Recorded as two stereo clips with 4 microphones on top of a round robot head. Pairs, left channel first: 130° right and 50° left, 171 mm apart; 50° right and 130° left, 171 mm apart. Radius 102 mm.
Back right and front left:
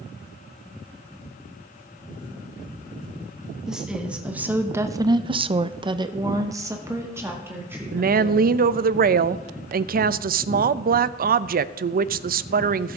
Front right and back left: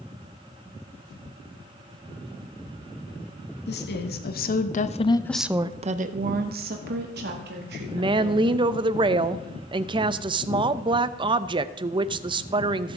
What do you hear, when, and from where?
3.7 s a woman speaking: 40° right, 1.6 m; by 8.6 s 125° left, 3 m
7.9 s a woman speaking: 75° left, 0.5 m